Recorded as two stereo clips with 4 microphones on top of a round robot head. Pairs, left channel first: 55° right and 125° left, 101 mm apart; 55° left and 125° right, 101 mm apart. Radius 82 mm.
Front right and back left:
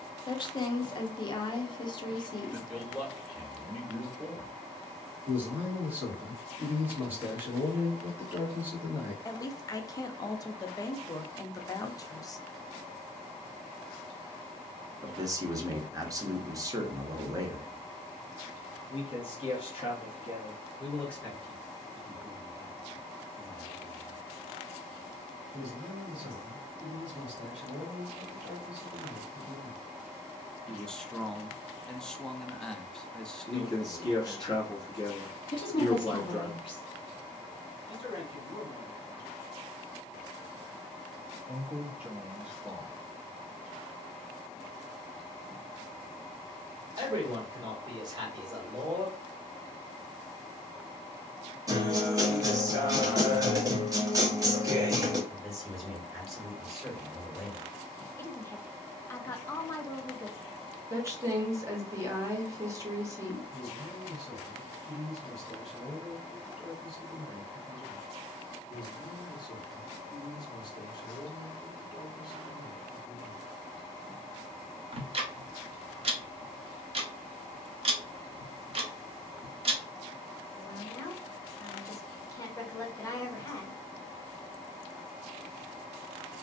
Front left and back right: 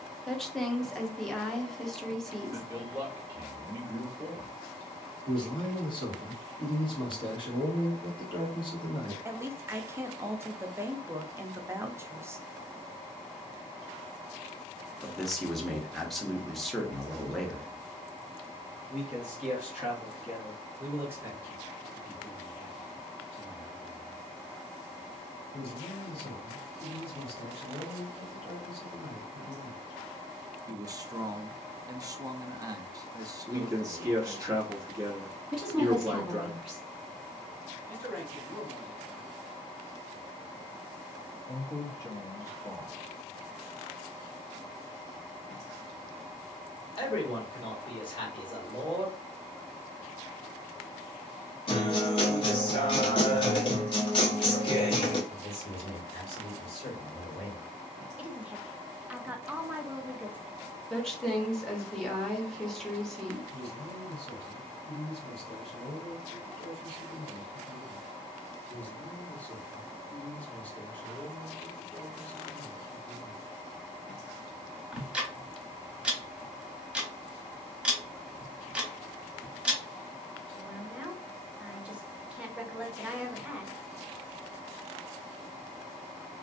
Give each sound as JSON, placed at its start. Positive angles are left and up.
{"t": 0.3, "sound": "a woman speaking", "azimuth_deg": -30, "distance_m": 0.8}
{"t": 2.5, "sound": "a man speaking", "azimuth_deg": -150, "distance_m": 1.2}
{"t": 5.3, "sound": "a man speaking", "azimuth_deg": 60, "distance_m": 1.6}
{"t": 9.2, "sound": "a woman speaking", "azimuth_deg": -75, "distance_m": 0.6}
{"t": 15.0, "sound": "a man speaking", "azimuth_deg": 140, "distance_m": 0.8}
{"t": 18.9, "sound": "a man speaking", "azimuth_deg": -35, "distance_m": 1.7}
{"t": 20.8, "sound": "a man speaking", "azimuth_deg": -110, "distance_m": 0.9}
{"t": 25.5, "sound": "a man speaking", "azimuth_deg": 40, "distance_m": 2.0}
{"t": 30.7, "sound": "a man speaking", "azimuth_deg": -135, "distance_m": 0.6}
{"t": 33.5, "sound": "a man speaking", "azimuth_deg": -65, "distance_m": 1.4}
{"t": 35.5, "sound": "a woman speaking", "azimuth_deg": -40, "distance_m": 1.7}
{"t": 37.9, "sound": "a man speaking", "azimuth_deg": -20, "distance_m": 1.5}
{"t": 41.5, "sound": "a man speaking", "azimuth_deg": 60, "distance_m": 0.8}
{"t": 47.0, "sound": "a man speaking", "azimuth_deg": 85, "distance_m": 1.4}
{"t": 51.7, "sound": "a guitar", "azimuth_deg": 75, "distance_m": 1.1}
{"t": 55.3, "sound": "a man speaking", "azimuth_deg": 40, "distance_m": 1.7}
{"t": 58.2, "sound": "a woman speaking", "azimuth_deg": -70, "distance_m": 0.7}
{"t": 60.9, "sound": "a woman speaking", "azimuth_deg": 135, "distance_m": 1.1}
{"t": 63.5, "sound": "a man speaking", "azimuth_deg": 35, "distance_m": 1.9}
{"t": 68.7, "sound": "a man speaking", "azimuth_deg": -20, "distance_m": 1.1}
{"t": 74.9, "sound": "ticking", "azimuth_deg": 155, "distance_m": 0.8}
{"t": 80.5, "sound": "a woman speaking", "azimuth_deg": -60, "distance_m": 0.9}